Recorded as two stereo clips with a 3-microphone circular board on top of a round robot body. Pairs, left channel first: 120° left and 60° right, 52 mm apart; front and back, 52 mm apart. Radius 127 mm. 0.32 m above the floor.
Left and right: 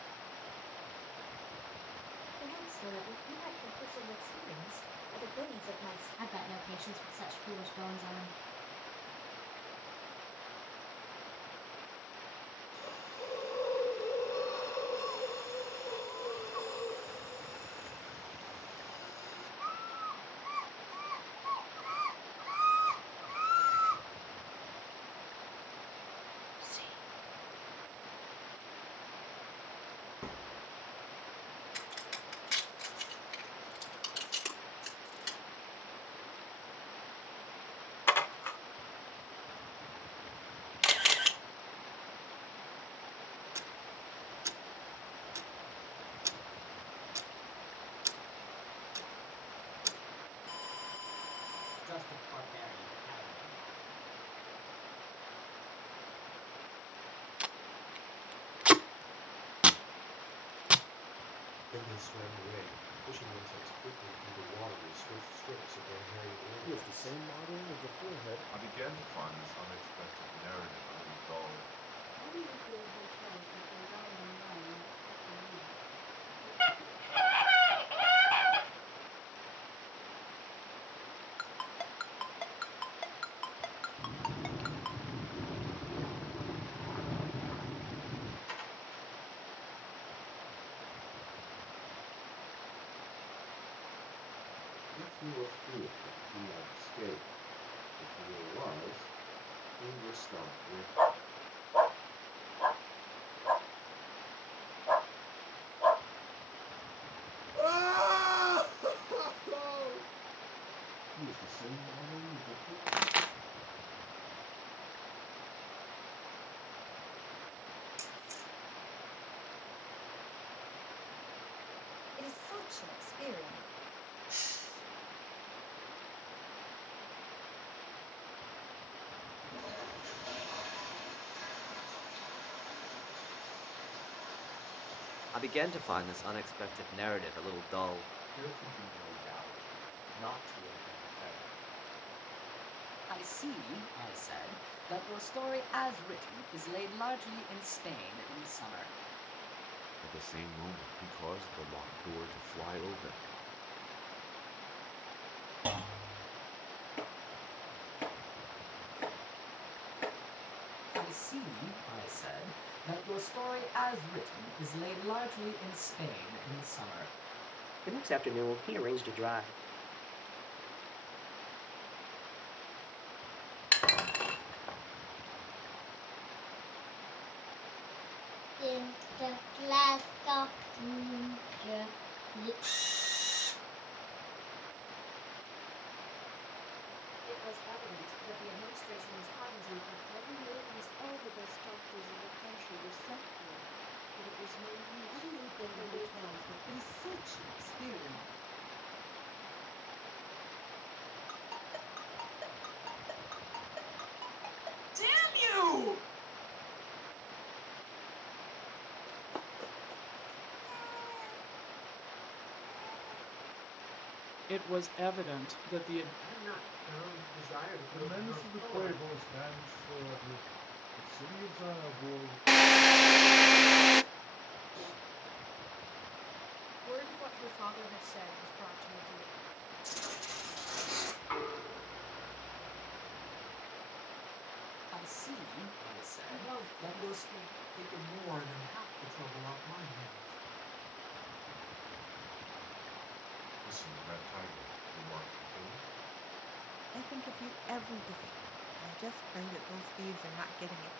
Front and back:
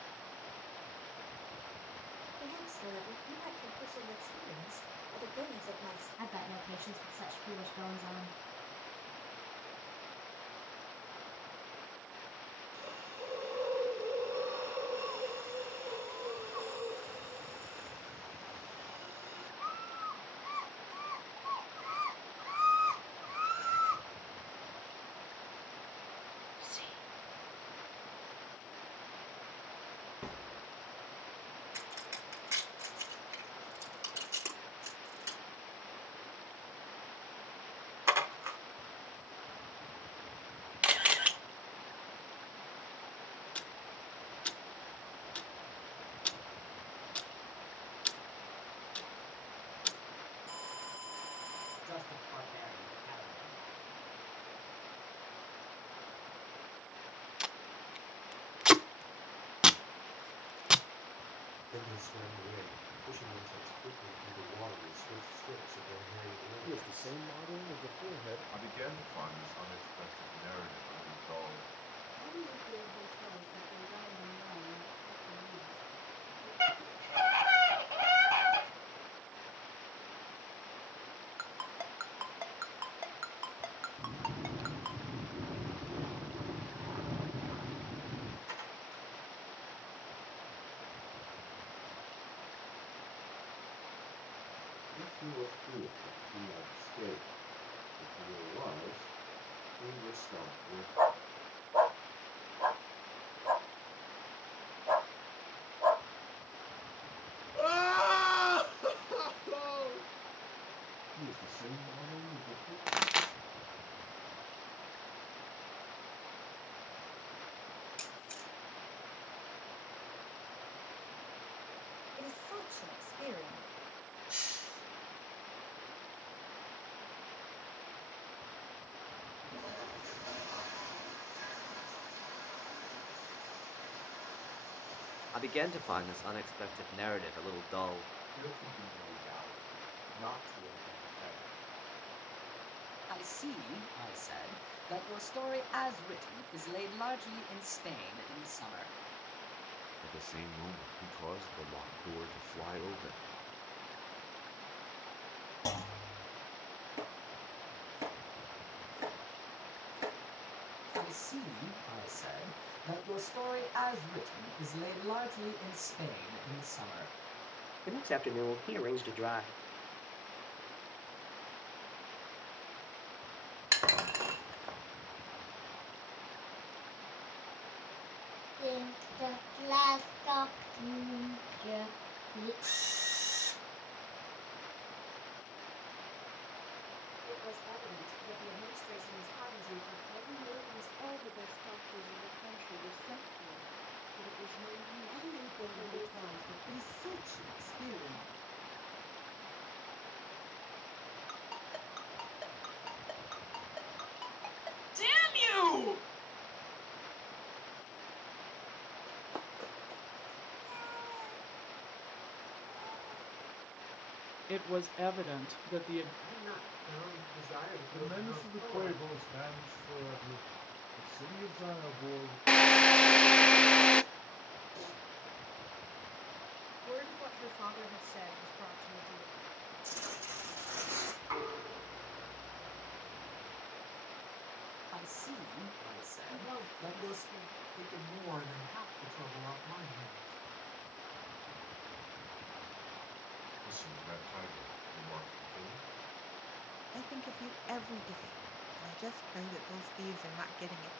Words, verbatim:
Perhaps uh, we, we might have personal experience at the burnings of nice. I bet locations with such foolish goings on. Just a barbarian caravan ride. Then they swam away, pushing themselves quickly through the water with swift strokes of their hairy oar blades. With the same modeling of the forehead. I began to find this unexpected narrative a little dull. Why do they build hotels that go round and round like clock-y wheels? It If you were foolhardy, he might escape. If you were wise, he would start working. Oh! With the same modeling of the forehead. It is such an experience. I began to find this unexpected narrative a little dull. There could be no doubt, not to an empathetic. I see, I said, that your story as written is laid largely in Spain in the summer. At the same moment, he caused the locked door to fly open. I see, I said, that your story as written is laid largely in Spain in the summer. The next afternoon, he arranged a drive. It was evident that the administration was cognizant of every move. Almost all the best doctors in the country were sent for, but it was no use. Why do they build hotels that... It is such an experience. Damn you! It was evident that the... I have not found desire to go to the menace of the Quabos vanished forever. The city of Zyobor... Word of what her father had said was brought to Medea. I see, I said, well, that your... taken more than half the trouble off my hands. Listen, Red Tiger, remarks continued. I think of you every day, and I just pray that those thieves are not getting it.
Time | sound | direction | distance
2.4 | a woman speaking | 175° left | 1.6 m
6.2 | a woman speaking | 135° right | 4.5 m
12.7 | a hiss | 145° left | 0.8 m
19.6 | a scream | 140° right | 3 m
26.6 | whispering | 120° right | 1.8 m
30.2 | a thud | 115° right | 1.8 m
31.7 | a crack | 155° right | 6 m
38.1 | dishes clattering | 160° left | 0.9 m
40.8 | a camera shutter | 145° right | 1.5 m
43.5 | ticking | 65° right | 0.7 m
50.5 | an alarm | 145° right | 5 m
51.9 | a man speaking | 150° right | 5.5 m
57.4 | tape being pulled | 115° right | 0.7 m
61.7 | a man speaking | 155° right | 6 m
66.6 | a man speaking | 140° left | 1.0 m
68.5 | a man speaking | 140° right | 3.5 m
72.2 | a woman speaking | 175° right | 5.5 m
76.6 | a scream | 175° left | 4.5 m
81.4 | a ringtone | 175° right | 1.1 m
84.0 | snoring | 175° right | 1.1 m
88.5 | dishes clattering | 165° right | 4 m
95.0 | a man speaking | 150° right | 4 m
101.0 | a dog barking | 170° right | 4 m
107.5 | crying | 75° right | 1.2 m
111.2 | a man speaking | 140° right | 3 m
112.9 | a pop | 115° right | 1.2 m
118.0 | a camera shutter | 75° right | 2.5 m
122.2 | a woman speaking | 140° right | 2 m
124.3 | a hiss | 115° right | 3 m
129.5 | a toilet flushing | 160° right | 5.5 m
135.3 | a man speaking | 50° left | 0.9 m
138.3 | a man speaking | 150° right | 4 m
143.1 | a man speaking | 70° left | 1.3 m
150.0 | a man speaking | 60° left | 0.9 m
155.7 | a clunk | straight ahead | 0.6 m
157.0 | chopping | 175° left | 5 m
161.0 | a man speaking | straight behind | 3.5 m
167.9 | a man speaking | 15° right | 1.3 m
173.7 | dishes clattering | straight behind | 1.1 m
178.6 | singing | 140° right | 3.5 m
182.6 | a drill | 160° right | 5.5 m
187.2 | a woman speaking | 145° right | 5 m
191.0 | a woman speaking | 160° right | 1.3 m
195.1 | a woman speaking | 150° right | 3.5 m
196.7 | a woman speaking | 150° right | 4.5 m
201.3 | a ringtone | 110° right | 1.9 m
204.9 | a shout | 75° right | 3 m
209.1 | running footsteps | 155° right | 1.9 m
210.5 | a cat meowing | 155° right | 2 m
214.5 | a woman speaking | 145° right | 1.2 m
216.2 | a woman speaking | 155° right | 6 m
217.9 | a man speaking | 135° right | 2 m
222.5 | a drill | 30° left | 0.5 m
224.8 | typing on a keyboard | 170° right | 5 m
226.8 | a woman speaking | 135° right | 2 m
229.8 | tearing paper | 140° right | 4 m
231.2 | knocking | straight behind | 4 m
234.9 | a man speaking | 140° right | 3 m
236.3 | a woman speaking | 170° left | 4 m
237.8 | a woman speaking | 140° right | 4 m
243.7 | a man speaking | 125° right | 3.5 m
246.9 | a woman speaking | 110° right | 1.0 m